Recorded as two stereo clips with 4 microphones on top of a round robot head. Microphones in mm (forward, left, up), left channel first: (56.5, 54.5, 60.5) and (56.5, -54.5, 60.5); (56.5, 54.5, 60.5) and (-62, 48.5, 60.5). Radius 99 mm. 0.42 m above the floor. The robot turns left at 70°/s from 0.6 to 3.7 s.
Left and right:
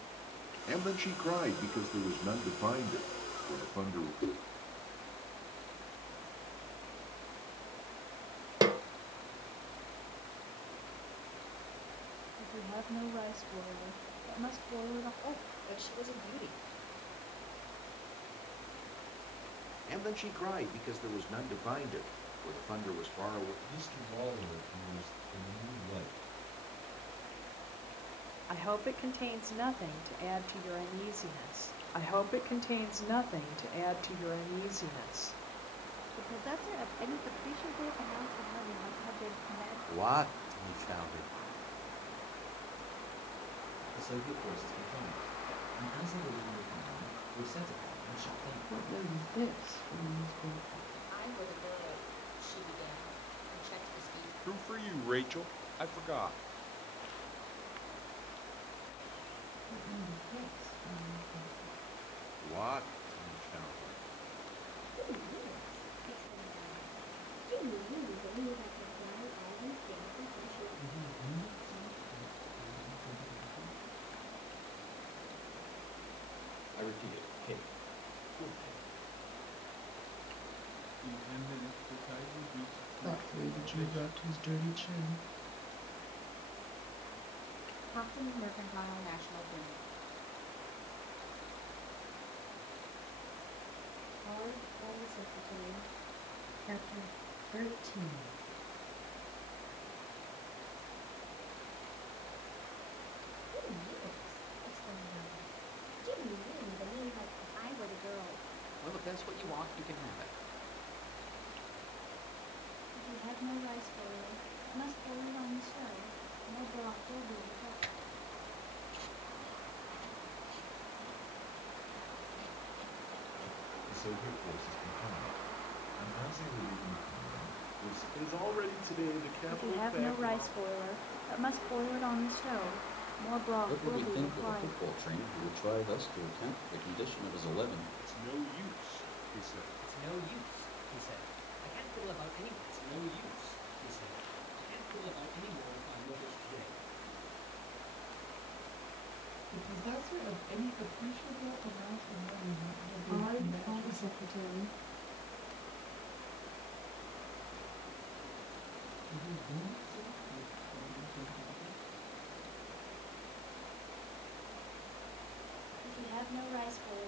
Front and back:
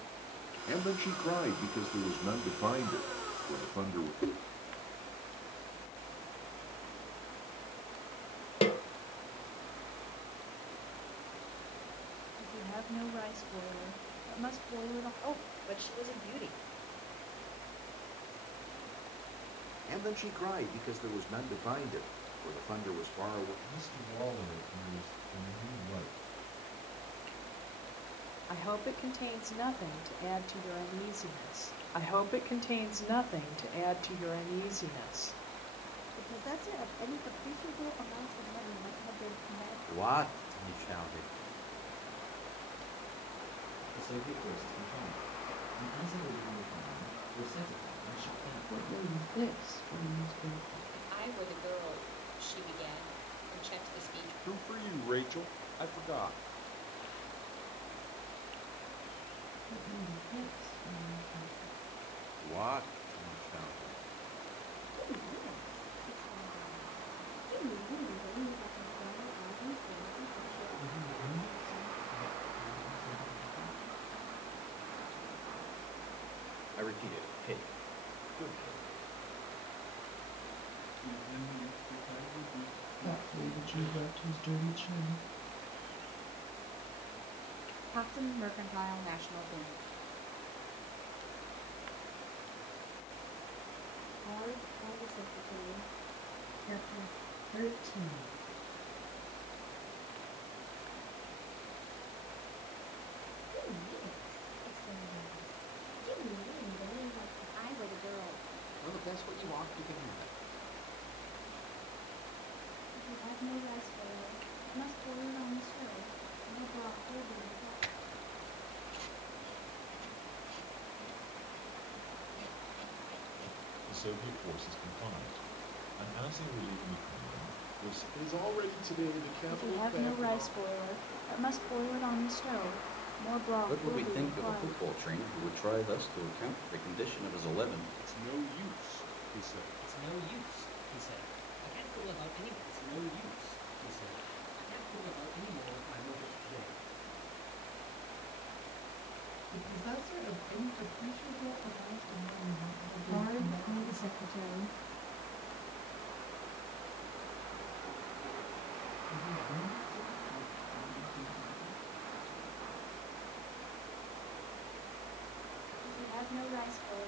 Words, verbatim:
And then she cried because there was none to find her, for the thunder... If you have no rice boiler, that must boil it all. Oh, but she was a beauty. And then she cried because there was none to find her, for the thunder was far away. Mister Waller was in the new light. I hope it contains nothing to add to your uneasiness. I hope it contains nothing to add to your uneasiness. The possessor of any appreciable amount of money must have been mad. What? He shouted. The Soviet first returned. An isolated European was sent to her when she came. What note is this from Miss Bentley? If I were the girl, she began, and checked the speaker. Who for you, Rachel? I forgot. What note is this from Miss Bentley? What? He shouted. Who is this? He said again. Do you mean the one who has a small ugly fancy picture of the only son of I repeated, pig. Good pig. You handed up the tiger boots. Thoughtfully, the Jew rubbed his dirty chin. Captain Mercantile National Bank. Hard on the secretary. Chapter thirteen. Who is this? Exclaimed Douglas. Do you mean the one who has... If I were the girl... Well, if that's what you want, you can have it. If you have no rice boiler, I must boil it on the stove. No broth will do without. The Soviet forces confined. An isolated Ukrainian was... It is already today the capital... If you have no rice boiler, I must boil it on the stove. More broth what would we think required. Of a football trainer who would try thus to account for the condition of his eleven? It's no use, he said. It's no use, he said. I can't fool about any. It's no use, he said. I can't fool about any more with my motives today. The possessor of any appreciable amount of money might have been hard on the secretary. It is only secretary from Miss Bentley. If you have no rice boiler,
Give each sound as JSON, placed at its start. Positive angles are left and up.
{"t": 0.7, "sound": "a man speaking", "azimuth_deg": 20, "distance_m": 1.2}
{"t": 4.2, "sound": "a whoosh", "azimuth_deg": 70, "distance_m": 2.0}
{"t": 8.6, "sound": "a snare drum", "azimuth_deg": -35, "distance_m": 0.9}
{"t": 12.4, "sound": "a woman speaking", "azimuth_deg": -80, "distance_m": 1.1}
{"t": 15.2, "sound": "a woman speaking", "azimuth_deg": 80, "distance_m": 1.5}
{"t": 19.9, "sound": "a man speaking", "azimuth_deg": -165, "distance_m": 1.4}
{"t": 23.6, "sound": "a man speaking", "azimuth_deg": -60, "distance_m": 4.0}
{"t": 28.5, "sound": "a woman speaking", "azimuth_deg": -35, "distance_m": 0.9}
{"t": 31.9, "sound": "a woman speaking", "azimuth_deg": 50, "distance_m": 1.3}
{"t": 36.2, "sound": "a woman speaking", "azimuth_deg": -25, "distance_m": 0.8}
{"t": 39.9, "sound": "a man speaking", "azimuth_deg": -50, "distance_m": 1.0}
{"t": 44.0, "sound": "a man speaking", "azimuth_deg": -35, "distance_m": 2.5}
{"t": 48.7, "sound": "a woman speaking", "azimuth_deg": 40, "distance_m": 1.2}
{"t": 50.9, "sound": "a woman speaking", "azimuth_deg": 145, "distance_m": 2.0}
{"t": 54.5, "sound": "a man speaking", "azimuth_deg": 0, "distance_m": 1.0}
{"t": 59.7, "sound": "a woman speaking", "azimuth_deg": -20, "distance_m": 3.0}
{"t": 62.4, "sound": "a man speaking", "azimuth_deg": -155, "distance_m": 0.8}
{"t": 65.0, "sound": "a woman speaking", "azimuth_deg": -65, "distance_m": 7.5}
{"t": 70.8, "sound": "a man speaking", "azimuth_deg": 75, "distance_m": 3.0}
{"t": 76.8, "sound": "a man speaking", "azimuth_deg": 110, "distance_m": 1.4}
{"t": 81.0, "sound": "a man speaking", "azimuth_deg": -40, "distance_m": 3.5}
{"t": 83.0, "sound": "a woman speaking", "azimuth_deg": 0, "distance_m": 2.5}
{"t": 87.9, "sound": "a woman speaking", "azimuth_deg": 135, "distance_m": 1.0}
{"t": 94.2, "sound": "a woman speaking", "azimuth_deg": -45, "distance_m": 7.0}
{"t": 96.7, "sound": "a woman speaking", "azimuth_deg": -20, "distance_m": 3.5}
{"t": 103.5, "sound": "a woman speaking", "azimuth_deg": -35, "distance_m": 2.0}
{"t": 107.4, "sound": "a woman speaking", "azimuth_deg": -140, "distance_m": 1.2}
{"t": 108.8, "sound": "a woman speaking", "azimuth_deg": 10, "distance_m": 1.6}
{"t": 113.0, "sound": "a woman speaking", "azimuth_deg": -45, "distance_m": 3.5}
{"t": 117.8, "sound": "a squeak", "azimuth_deg": -130, "distance_m": 0.7}
{"t": 123.9, "sound": "a man speaking", "azimuth_deg": 155, "distance_m": 1.6}
{"t": 128.2, "sound": "a man speaking", "azimuth_deg": 25, "distance_m": 1.6}
{"t": 129.5, "sound": "a woman speaking", "azimuth_deg": 25, "distance_m": 1.2}
{"t": 133.7, "sound": "a man speaking", "azimuth_deg": 75, "distance_m": 1.7}
{"t": 138.0, "sound": "a man speaking", "azimuth_deg": -170, "distance_m": 0.9}
{"t": 139.8, "sound": "a man speaking", "azimuth_deg": 20, "distance_m": 2.0}
{"t": 142.6, "sound": "a man speaking", "azimuth_deg": -70, "distance_m": 4.0}
{"t": 149.5, "sound": "a woman speaking", "azimuth_deg": -60, "distance_m": 6.0}
{"t": 153.1, "sound": "a woman speaking", "azimuth_deg": -40, "distance_m": 5.5}
{"t": 159.1, "sound": "a man speaking", "azimuth_deg": -75, "distance_m": 3.5}
{"t": 165.8, "sound": "a woman speaking", "azimuth_deg": -70, "distance_m": 2.5}